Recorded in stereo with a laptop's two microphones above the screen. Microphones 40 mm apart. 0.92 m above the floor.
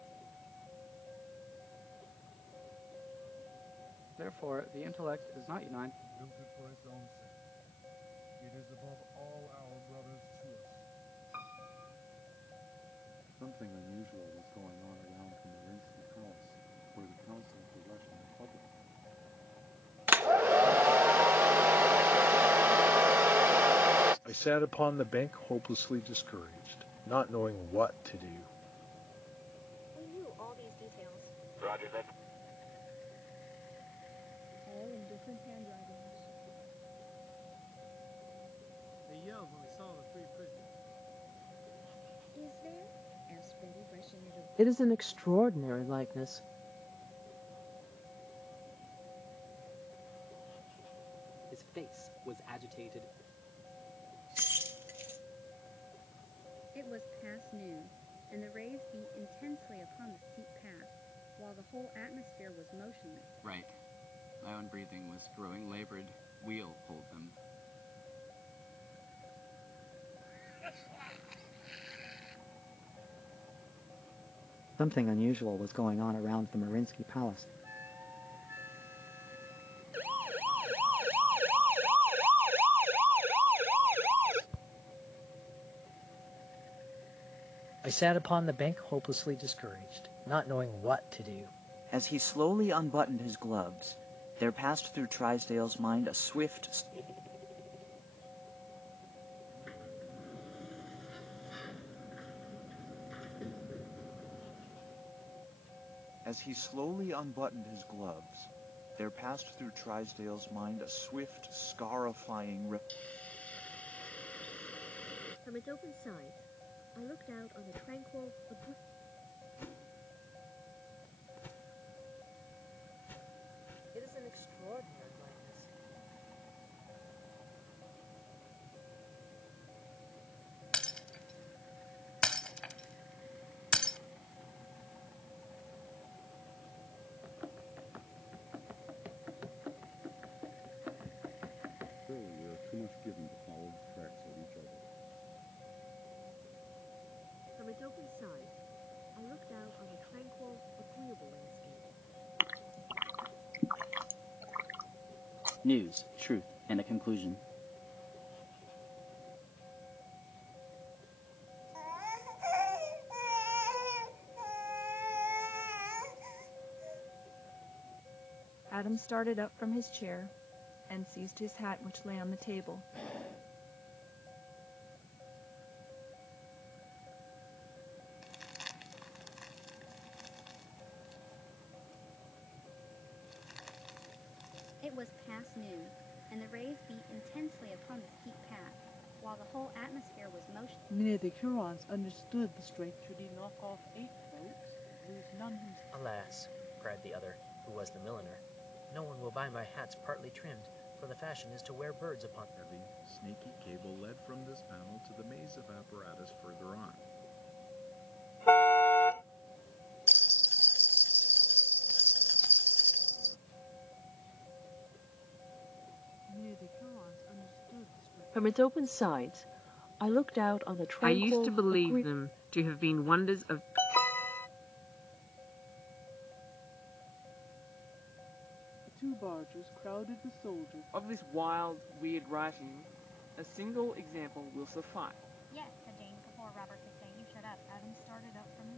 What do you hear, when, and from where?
4.2 s a man speaking: 45° right (ahead or behind)
6.0 s a man speaking: 75° right (ahead or behind)
11.3 s a piano: 55° right (ahead or behind)
13.4 s a man speaking: 65° right (ahead or behind)
20.1 s a hair dryer: 55° right (ahead or behind)
24.2 s a man speaking: 50° left (ahead or behind)
29.9 s a woman speaking: 55° left (ahead or behind)
31.6 s a man speaking: 60° right (ahead or behind)
34.7 s a woman speaking: 30° right (ahead or behind)
39.1 s a man speaking: 5° right (ahead or behind)
42.4 s a woman speaking: 5° right (ahead or behind)
44.6 s a woman speaking: 10° right (ahead or behind)
51.5 s a man speaking: 5° left (ahead or behind)
54.4 s keys jangling: 70° right (ahead or behind)
56.8 s a woman speaking: 25° right (ahead or behind)
63.4 s a man speaking: 45° right (ahead or behind)
70.2 s a cough: 5° right (ahead or behind)
74.8 s a man speaking: 30° left (ahead or behind)
77.6 s a flute: 80° right
79.9 s a siren: 50° right (ahead or behind); by 84.4 s 60° right (ahead or behind)
84.5 s ticking: 5° right (ahead or behind)
87.8 s a man speaking: 30° right (ahead or behind)
91.9 s a man speaking: 65° right (ahead or behind)
96.9 s cutlery clinking: 20° right (ahead or behind)
99.5 s a sliding door: 5° left (ahead or behind)
106.2 s a man speaking: 75° right (ahead or behind)
112.9 s a hiss: 35° left (ahead or behind)
115.5 s a woman speaking: 25° left (ahead or behind)
117.7 s a whoosh: 55° left (ahead or behind)
123.9 s a woman speaking: 85° right
130.7 s breaking glass: 25° left (ahead or behind)
137.2 s running footsteps: 35° right (ahead or behind); by 142.0 s 55° right (ahead or behind)
142.1 s a man speaking: 20° left (ahead or behind)
147.6 s a woman speaking: 60° right (ahead or behind)
152.4 s a gasp: 70° right (ahead or behind)
155.6 s a man speaking: 45° left (ahead or behind)
161.8 s a baby crying: 70° right (ahead or behind)
168.7 s a woman speaking: 60° left (ahead or behind)
172.9 s breathing: 30° left (ahead or behind)
178.2 s crumpling: 5° right (ahead or behind)
184.8 s a woman speaking: 10° right (ahead or behind)
190.9 s a woman speaking: 25° left (ahead or behind)
193.0 s a woman speaking: 70° left (ahead or behind)
195.9 s a man speaking: 5° left (ahead or behind)
202.6 s a man speaking: 25° left (ahead or behind)
208.5 s a car horn: 65° left (ahead or behind)
210.1 s a bell: 60° left (ahead or behind)
216.3 s a woman speaking: 20° left (ahead or behind)
218.3 s a woman speaking: 5° right (ahead or behind)
221.0 s a woman speaking: 35° left (ahead or behind)
223.8 s an alarm: 65° left (ahead or behind)
228.9 s a woman speaking: 25° left (ahead or behind)
230.9 s a woman speaking: 75° right (ahead or behind)
235.5 s a woman speaking: 35° left (ahead or behind)
237.7 s a woman speaking: 55° left (ahead or behind)